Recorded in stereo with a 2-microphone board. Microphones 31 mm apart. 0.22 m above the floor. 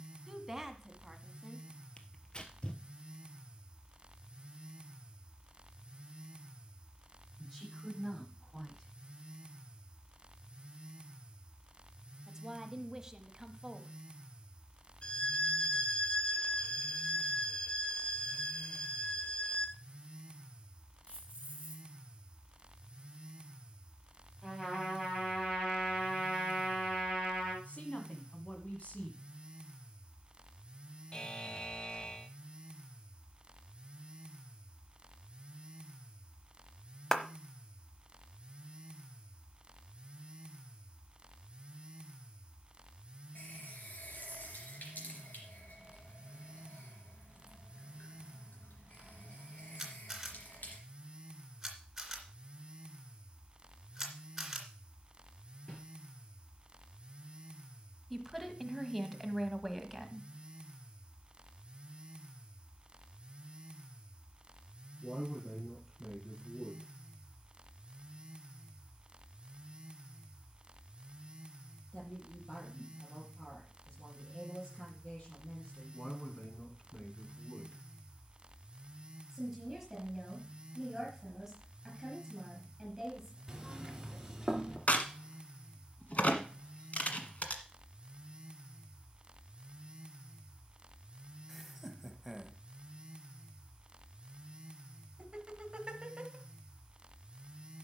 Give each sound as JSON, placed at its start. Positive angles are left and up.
{"t": 0.3, "sound": "a woman speaking", "side_deg": -15, "distance_m": 1.5}
{"t": 2.0, "sound": "tearing paper", "side_deg": 30, "distance_m": 1.2}
{"t": 7.4, "sound": "a woman speaking", "side_deg": 15, "distance_m": 8.0}
{"t": 12.3, "sound": "a woman speaking", "side_deg": -20, "distance_m": 1.1}
{"t": 15.0, "sound": "a violin", "side_deg": 30, "distance_m": 0.9}
{"t": 21.1, "sound": "keys jangling", "side_deg": 40, "distance_m": 4.5}
{"t": 24.4, "sound": "a trumpet", "side_deg": 0, "distance_m": 7.0}
{"t": 27.6, "sound": "a woman speaking", "side_deg": 50, "distance_m": 1.5}
{"t": 31.1, "sound": "a buzzer", "side_deg": 25, "distance_m": 0.7}
{"t": 37.1, "sound": "a clap", "side_deg": 15, "distance_m": 1.0}
{"t": 43.4, "sound": "a running tap", "side_deg": 70, "distance_m": 3.0}
{"t": 49.8, "sound": "a camera shutter", "side_deg": -10, "distance_m": 2.5}
{"t": 55.7, "sound": "a whoosh", "side_deg": 25, "distance_m": 2.5}
{"t": 58.1, "sound": "a woman speaking", "side_deg": -5, "distance_m": 1.3}
{"t": 65.0, "sound": "a man speaking", "side_deg": 0, "distance_m": 7.0}
{"t": 71.9, "sound": "a woman speaking", "side_deg": 30, "distance_m": 6.5}
{"t": 75.9, "sound": "a man speaking", "side_deg": 50, "distance_m": 2.5}
{"t": 79.3, "sound": "a woman speaking", "side_deg": 0, "distance_m": 5.0}
{"t": 83.5, "sound": "knocking", "side_deg": -15, "distance_m": 2.0}
{"t": 84.9, "sound": "a crack", "side_deg": 50, "distance_m": 1.4}
{"t": 91.5, "sound": "laughter", "side_deg": 0, "distance_m": 1.2}
{"t": 95.2, "sound": "laughter", "side_deg": -35, "distance_m": 1.8}